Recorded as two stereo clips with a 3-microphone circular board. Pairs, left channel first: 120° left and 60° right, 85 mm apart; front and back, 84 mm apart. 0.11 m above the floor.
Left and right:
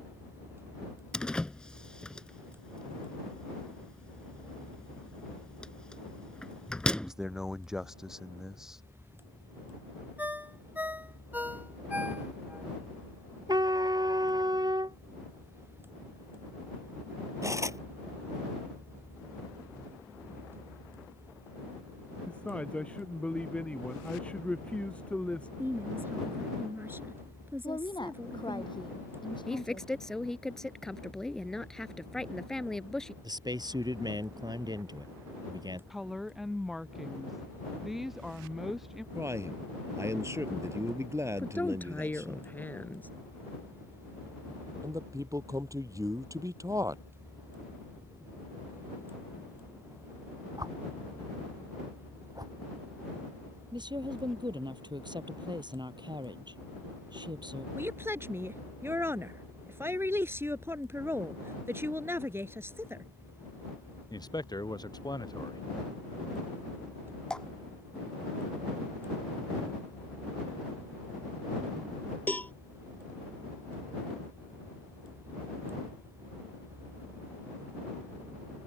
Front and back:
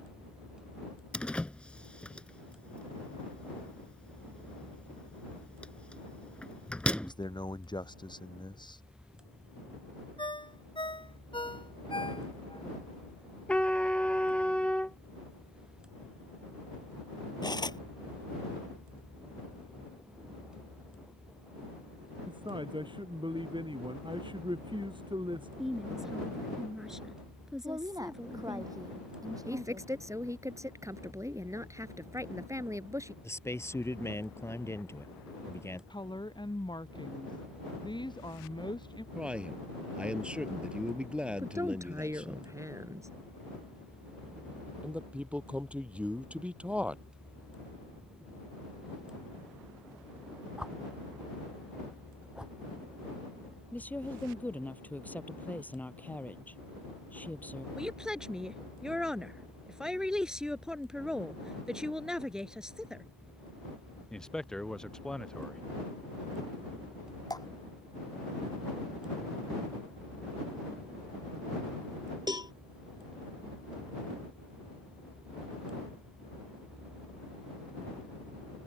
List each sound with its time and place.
1.1 s a door slam: 55° left
7.0 s a man speaking: 25° left
10.2 s a ringtone: 10° left
13.5 s a trumpet: 75° right
17.4 s cutlery clinking: 15° right
22.3 s a man speaking: 165° right
25.6 s a woman speaking: 100° right
27.6 s a woman speaking: 140° left
29.5 s a woman speaking: 160° right
33.2 s a man speaking: 50° right
35.9 s a woman speaking: 25° left
39.1 s a man speaking: 105° right
41.4 s a woman speaking: 175° left
44.8 s a man speaking: 105° right
50.6 s a whoosh: 100° right
53.7 s a woman speaking: 70° right
57.8 s a woman speaking: 105° right
64.1 s a man speaking: 80° left
67.3 s dripping: 40° left
72.3 s a cowbell: 175° right